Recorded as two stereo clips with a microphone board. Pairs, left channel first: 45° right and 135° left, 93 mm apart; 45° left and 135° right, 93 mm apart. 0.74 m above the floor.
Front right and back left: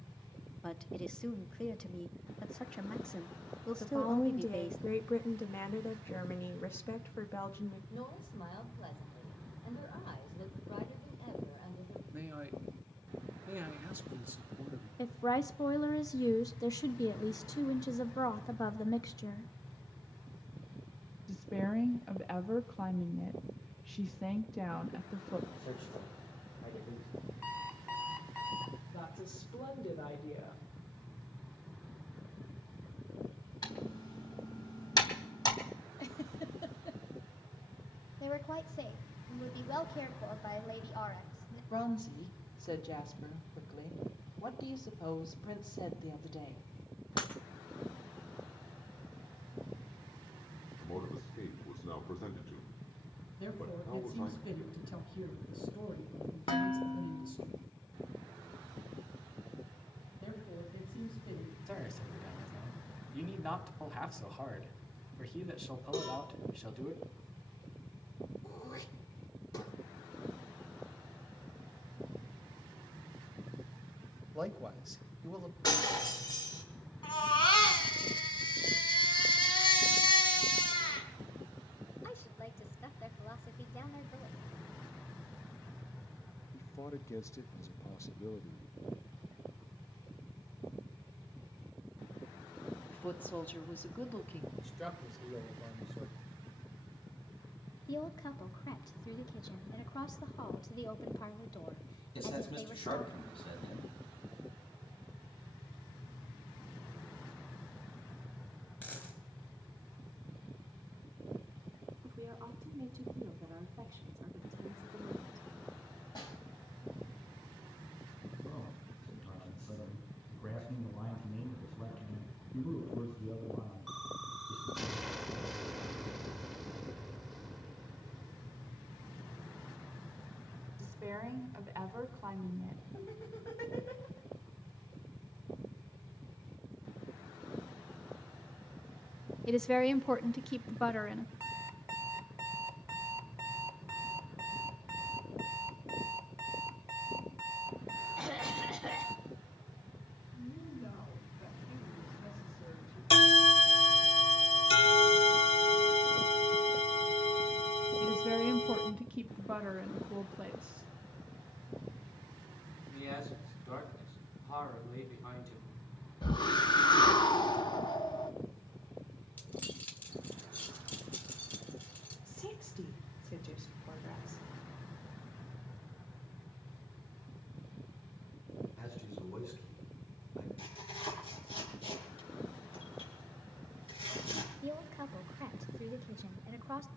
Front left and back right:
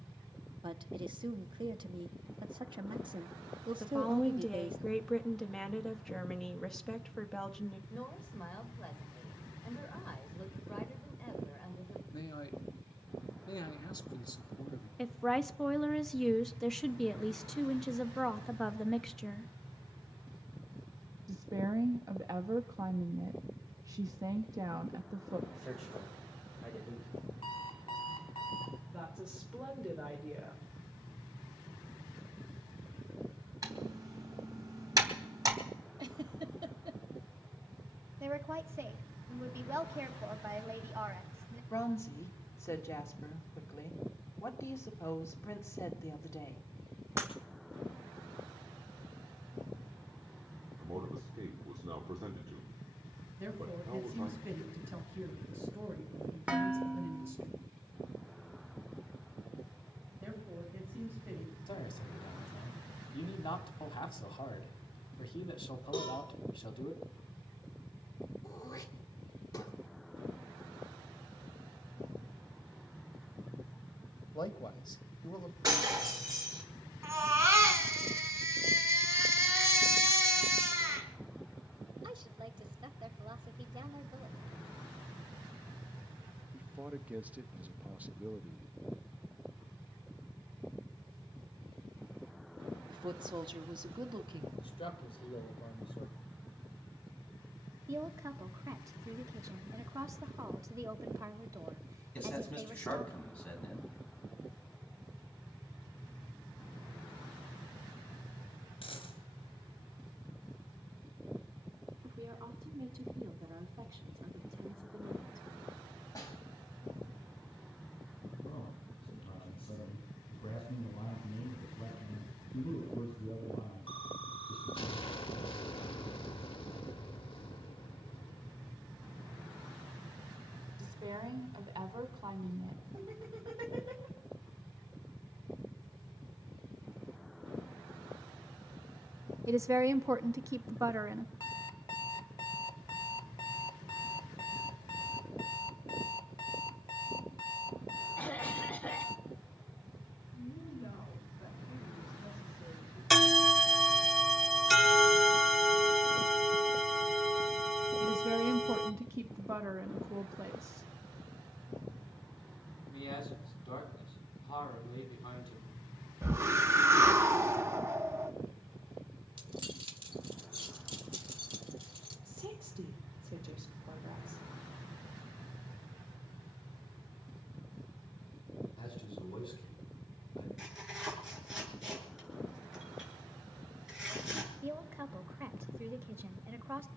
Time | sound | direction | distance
0.6 | a woman speaking | 125° right | 0.8 m
3.8 | a woman speaking | 40° right | 1.0 m
7.9 | a woman speaking | 30° right | 2.5 m
12.1 | a man speaking | 70° left | 1.2 m
15.0 | a woman speaking | 40° right | 0.8 m
21.3 | a woman speaking | 135° right | 0.6 m
25.5 | a man speaking | 45° right | 4 m
27.4 | an alarm clock | 40° left | 2.5 m
28.9 | a woman speaking | 55° right | 3 m
33.6 | typing on a keyboard | 85° right | 3.5 m
36.0 | a giggle | 95° right | 0.7 m
38.2 | a woman speaking | 80° right | 1.3 m
41.7 | a woman speaking | 15° right | 1.9 m
47.2 | breaking glass | 75° right | 2.5 m
50.8 | a man speaking | 95° right | 1.9 m
53.4 | a woman speaking | 70° right | 5 m
56.5 | dishes clattering | 60° right | 1.8 m
60.2 | a woman speaking | 65° right | 5 m
61.7 | a man speaking | 40° left | 2 m
65.9 | a cowbell | 5° left | 9.5 m
68.4 | throat clearing | straight ahead | 1.8 m
74.3 | a man speaking | 50° left | 1.4 m
75.6 | breaking glass | 85° right | 5.5 m
77.0 | a baby crying | 75° right | 3.5 m
82.0 | a woman speaking | 105° right | 1.5 m
86.5 | a man speaking | 75° right | 0.6 m
92.9 | a woman speaking | 115° right | 1.3 m
94.6 | a man speaking | 40° left | 3 m
97.9 | a woman speaking | 85° right | 1.2 m
102.2 | a man speaking | 30° right | 5.5 m
108.8 | a dropped coin | 30° left | 3.5 m
112.0 | a woman speaking | 175° right | 1.5 m
116.2 | a snare drum | 10° right | 6 m
118.5 | a man speaking | 30° left | 5 m
123.9 | an explosion | 45° left | 0.8 m
130.8 | a woman speaking | 160° right | 2 m
132.9 | laughter | 100° right | 4 m
139.5 | a woman speaking | 125° right | 0.6 m
141.4 | an alarm clock | 75° left | 0.8 m
148.2 | a cough | 75° left | 0.5 m
150.3 | a woman speaking | straight ahead | 8.5 m
153.1 | a bell | 45° right | 0.9 m
158.0 | a woman speaking | 160° right | 0.7 m
162.9 | a man speaking | 5° left | 6 m
166.2 | a whoosh | 75° right | 0.6 m
169.4 | keys jangling | 115° right | 1.6 m
172.2 | a woman speaking | 120° right | 1.9 m
178.8 | a man speaking | 15° left | 7 m
180.6 | tearing paper | 50° right | 6.5 m
184.6 | a woman speaking | 175° left | 1.0 m